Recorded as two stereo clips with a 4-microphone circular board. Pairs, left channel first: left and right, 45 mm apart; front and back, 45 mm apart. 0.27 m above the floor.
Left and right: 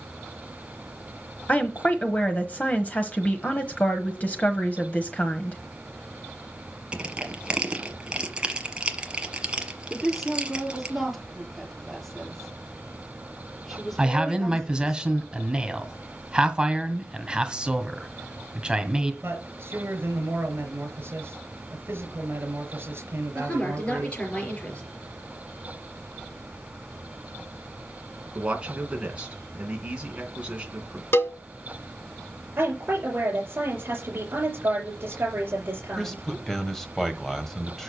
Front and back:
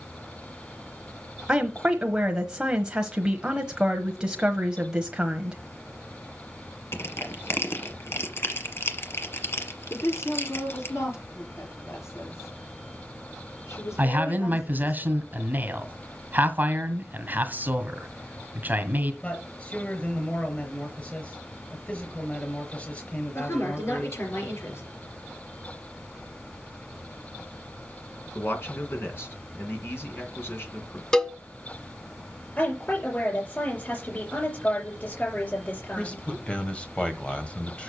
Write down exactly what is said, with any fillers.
I am quite aware that science has to be on its guard with discoveries of this kind. But this young girl has not repented, Vasquez. I have in my possession a nail, half iron and half silver, which I made. But sooner than the moral metamorphosis, a physical metamorphosis came about. Lachamar did not return my interest. The watching of the nest and the easy acquisition of proof. I am quite aware that science has to be on its guard with discoveries of this kind. Chris put down his spyglass and the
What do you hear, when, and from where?
1.5 s a woman speaking: 120° left, 1.3 m
6.9 s crushing: 25° right, 1.4 m
9.9 s a woman speaking: 5° right, 6.5 m
14.0 s a man speaking: 155° right, 1.7 m
19.2 s a man speaking: 55° right, 4 m
23.4 s a woman speaking: 25° left, 5 m
28.4 s a man speaking: 25° right, 2.5 m
31.1 s a cowbell: 75° left, 0.8 m
32.6 s a woman speaking: 50° right, 5 m
36.0 s a man speaking: 15° left, 1.3 m